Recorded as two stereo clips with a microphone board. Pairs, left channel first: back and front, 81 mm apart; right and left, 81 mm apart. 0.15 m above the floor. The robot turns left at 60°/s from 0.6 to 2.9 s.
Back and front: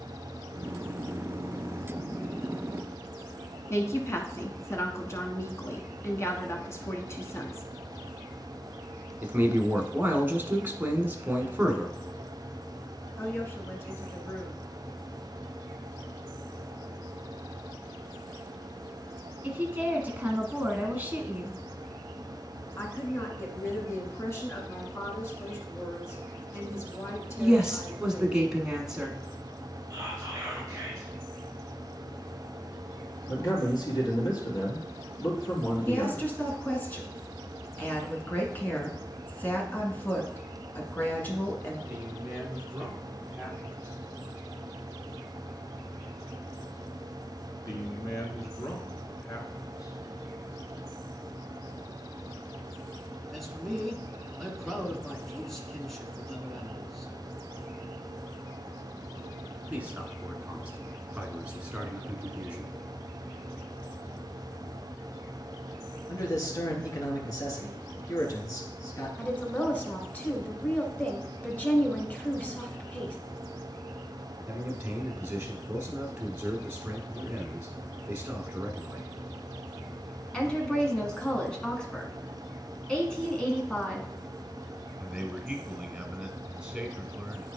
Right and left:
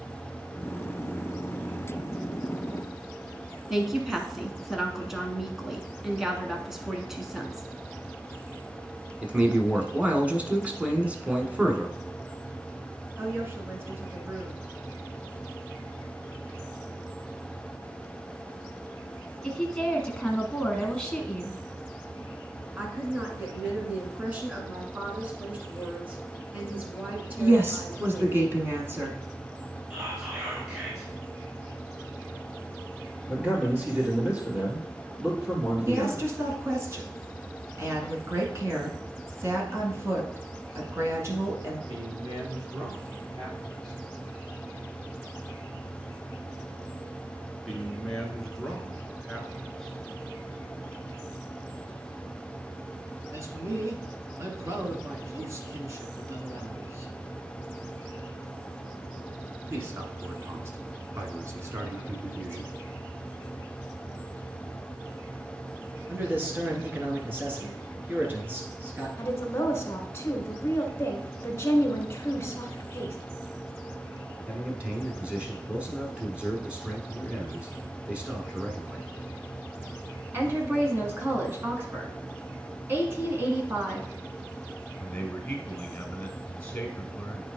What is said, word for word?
"Thank you, Patsy," said Uncle John meekly, and gathered up his forty-two cents. "It may be worthwhile just to explain this point further." Alyosha went into the room. "If you dare to come aboard, I will shoot you." I could not get rid of the impression of my father's first words and his white, terrified "Yes," was the gaping answer. Montgomery, seated in the midst of them, looked from one to the other. He asked herself questions, and with great care sat on foot a gradual emptying men from happiness. Being man was wrong, happiness. As for me, I'm proud of my close kinship with other animals. Please stop, Lord Thompson, cried Lucy, starting up in confusion. Under this stern economic necessity, Puritans, Scott... And it's a Lowestoft, too, the real thing, the genuine, true, soft paste. Having obtained a position close enough to observe the strength of their enemies, they stopped to reconnoiter. Entered Brasenose College, Oxford. eighteen eighty-five. And they were equally eminent in sacred learning.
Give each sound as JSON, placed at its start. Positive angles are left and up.
{"t": 3.7, "sound": "a woman speaking", "azimuth_deg": 170, "distance_m": 1.2}
{"t": 9.2, "sound": "a man speaking", "azimuth_deg": 35, "distance_m": 1.1}
{"t": 13.2, "sound": "a woman speaking", "azimuth_deg": 135, "distance_m": 1.5}
{"t": 19.4, "sound": "a woman speaking", "azimuth_deg": -25, "distance_m": 1.5}
{"t": 22.8, "sound": "a woman speaking", "azimuth_deg": 155, "distance_m": 1.9}
{"t": 27.4, "sound": "a woman speaking", "azimuth_deg": 70, "distance_m": 1.1}
{"t": 29.9, "sound": "whispering", "azimuth_deg": 45, "distance_m": 3.5}
{"t": 33.3, "sound": "a man speaking", "azimuth_deg": 155, "distance_m": 3.5}
{"t": 35.9, "sound": "a woman speaking", "azimuth_deg": 125, "distance_m": 1.8}
{"t": 41.9, "sound": "a man speaking", "azimuth_deg": 60, "distance_m": 3.0}
{"t": 47.6, "sound": "a man speaking", "azimuth_deg": -170, "distance_m": 1.8}
{"t": 53.3, "sound": "a man speaking", "azimuth_deg": 95, "distance_m": 1.7}
{"t": 59.7, "sound": "a man speaking", "azimuth_deg": 60, "distance_m": 1.6}
{"t": 66.1, "sound": "a man speaking", "azimuth_deg": 150, "distance_m": 2.0}
{"t": 69.2, "sound": "a woman speaking", "azimuth_deg": -125, "distance_m": 1.3}
{"t": 74.5, "sound": "a man speaking", "azimuth_deg": 30, "distance_m": 1.1}
{"t": 80.3, "sound": "a woman speaking", "azimuth_deg": 110, "distance_m": 1.7}
{"t": 85.0, "sound": "a man speaking", "azimuth_deg": -60, "distance_m": 1.0}